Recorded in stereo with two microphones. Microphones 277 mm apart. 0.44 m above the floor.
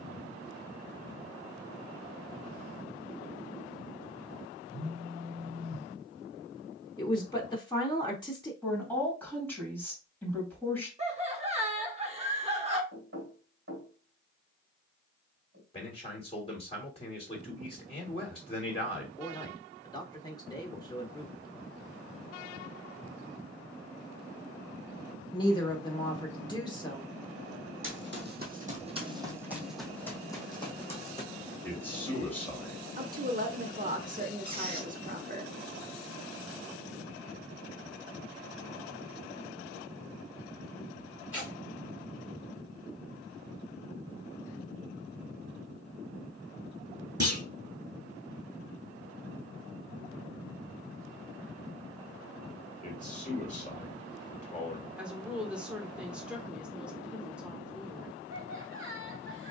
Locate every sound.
4.7 s a phone buzzing: 20° left (ahead or behind), 2 m
7.0 s a woman speaking: 15° left (ahead or behind), 0.7 m
8.6 s a woman speaking: 5° left (ahead or behind), 2.5 m
11.0 s laughter: 25° right (ahead or behind), 0.9 m
12.9 s knocking: 50° right (ahead or behind), 1.8 m
15.7 s a man speaking: 20° left (ahead or behind), 1.3 m
19.2 s a man speaking: 15° left (ahead or behind), 0.7 m
25.3 s a woman speaking: 15° left (ahead or behind), 1.1 m
27.8 s running footsteps: 50° right (ahead or behind), 1.3 m; by 31.5 s 30° left (ahead or behind), 1.8 m
31.6 s a man speaking: 5° left (ahead or behind), 2.5 m
33.0 s a woman speaking: 30° right (ahead or behind), 0.8 m
34.5 s a squeak: 5° left (ahead or behind), 2 m
41.3 s tearing paper: 45° left (ahead or behind), 1.5 m
47.2 s a clunk: 70° right (ahead or behind), 1.8 m
52.8 s a man speaking: 25° left (ahead or behind), 1.6 m
55.0 s a woman speaking: 5° right (ahead or behind), 1.0 m
58.3 s laughter: 45° right (ahead or behind), 2.0 m